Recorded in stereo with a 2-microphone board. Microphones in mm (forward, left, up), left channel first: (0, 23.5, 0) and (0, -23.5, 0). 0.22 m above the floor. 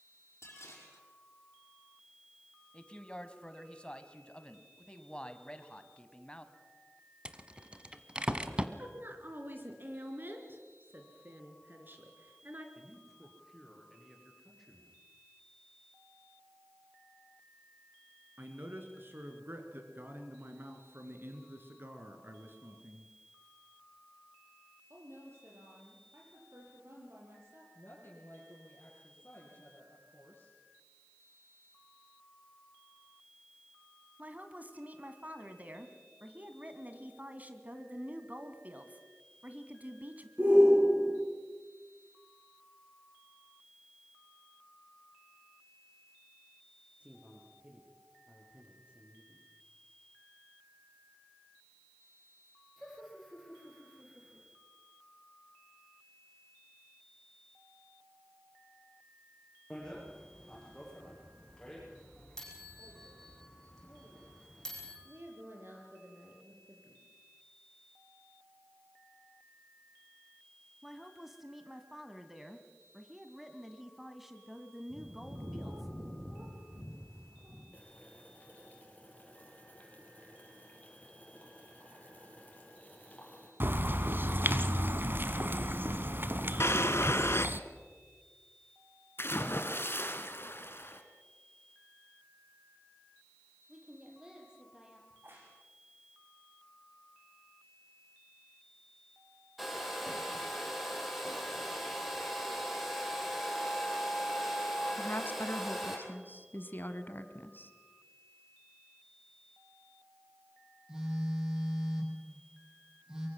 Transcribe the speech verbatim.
A few yards further, he saw a huge oven with a wide, red-hot, gaping mouth. "That's not always an ailment," said Fanny pettishly, "and I..." "Can you procure any of your countrymen?" I noticed a sort of grit that got into my mouth from the end of the cigar I was smoking. "Oh no," said I. "I prefer to run by myself." "Nothing like when we actually saw each other, of course." My hope was to meet my father there, for he had written that he thought he should go to the new gold fields, where he could do beach... Seeing Bonnet pitied me, I repented the same evening. Uh, go for a run. Ready? We are going out for the night with the beach. My hope was to meet my father there, for he had written that he thought he should go to the new gold fields. Perhaps utter hopelessness is the outer darkness.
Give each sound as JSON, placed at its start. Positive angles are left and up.
{"t": 0.4, "sound": "dishes clattering", "side_deg": 75, "distance_m": 5.0}
{"t": 2.7, "sound": "a man speaking", "side_deg": 25, "distance_m": 1.6}
{"t": 7.2, "sound": "a rattle", "side_deg": -20, "distance_m": 1.2}
{"t": 8.8, "sound": "a woman speaking", "side_deg": -45, "distance_m": 3.5}
{"t": 12.8, "sound": "a man speaking", "side_deg": 0, "distance_m": 4.5}
{"t": 18.4, "sound": "a man speaking", "side_deg": -50, "distance_m": 3.0}
{"t": 24.9, "sound": "a woman speaking", "side_deg": -60, "distance_m": 7.5}
{"t": 27.8, "sound": "a woman speaking", "side_deg": 50, "distance_m": 6.0}
{"t": 34.2, "sound": "a woman speaking", "side_deg": -35, "distance_m": 1.9}
{"t": 40.4, "sound": "a shout", "side_deg": -40, "distance_m": 4.0}
{"t": 47.0, "sound": "a man speaking", "side_deg": -30, "distance_m": 6.5}
{"t": 52.8, "sound": "laughter", "side_deg": -5, "distance_m": 8.5}
{"t": 59.7, "sound": "a bicycle bell", "side_deg": 10, "distance_m": 9.0}
{"t": 65.0, "sound": "a woman speaking", "side_deg": -55, "distance_m": 6.0}
{"t": 70.8, "sound": "a woman speaking", "side_deg": -5, "distance_m": 1.3}
{"t": 74.9, "sound": "a bird", "side_deg": -70, "distance_m": 9.5}
{"t": 77.7, "sound": "boiling", "side_deg": 30, "distance_m": 5.0}
{"t": 83.6, "sound": "a bird", "side_deg": -45, "distance_m": 1.2}
{"t": 86.6, "sound": "a drawer", "side_deg": 65, "distance_m": 0.9}
{"t": 89.2, "sound": "a splash", "side_deg": 55, "distance_m": 1.6}
{"t": 93.7, "sound": "a woman speaking", "side_deg": -15, "distance_m": 5.5}
{"t": 95.1, "sound": "a crack", "side_deg": -50, "distance_m": 5.5}
{"t": 99.6, "sound": "a hair dryer", "side_deg": -5, "distance_m": 4.0}
{"t": 105.0, "sound": "a woman speaking", "side_deg": 45, "distance_m": 1.5}
{"t": 110.9, "sound": "a phone buzzing", "side_deg": -15, "distance_m": 5.5}